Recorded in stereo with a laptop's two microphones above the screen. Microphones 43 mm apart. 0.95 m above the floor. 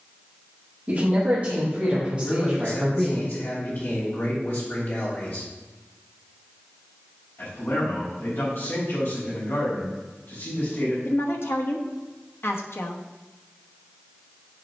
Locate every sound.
0.9 s a man speaking: 40° right (ahead or behind), 1.9 m; by 3.2 s centre (ahead or behind), 0.7 m
2.2 s a man speaking: 55° left (ahead or behind), 3 m
7.4 s a man speaking: 75° left (ahead or behind), 4 m
11.1 s a woman speaking: 70° left (ahead or behind), 1.0 m